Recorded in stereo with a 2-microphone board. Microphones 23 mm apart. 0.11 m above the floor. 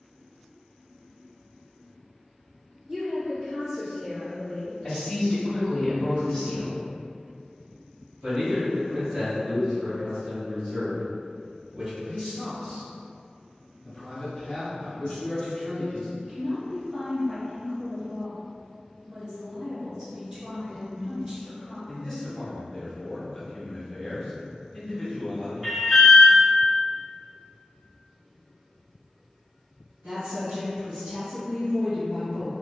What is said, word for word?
You have good counselors here, I believe. I seized it quickly and broke the seal. But neither did the princess Louisburg custom reserve, which These stumps. The private path by which we are to terminate. Cannot be fined by any court of law, but is liable to be tried and punished for crime. In this department, therefore, of human affairs, individual li- That subject was tacitly avoided by both.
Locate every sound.
2.9 s a woman speaking: 15° right (ahead or behind), 1.6 m
4.8 s a woman speaking: 15° left (ahead or behind), 1.4 m
8.2 s a man speaking: 45° right (ahead or behind), 1.6 m
12.0 s a man speaking: 25° left (ahead or behind), 1.4 m
16.2 s a woman speaking: 35° right (ahead or behind), 1.6 m
21.9 s a man speaking: 30° left (ahead or behind), 1.2 m
25.6 s an alarm: 5° right (ahead or behind), 1.0 m
30.0 s a woman speaking: 45° right (ahead or behind), 1.9 m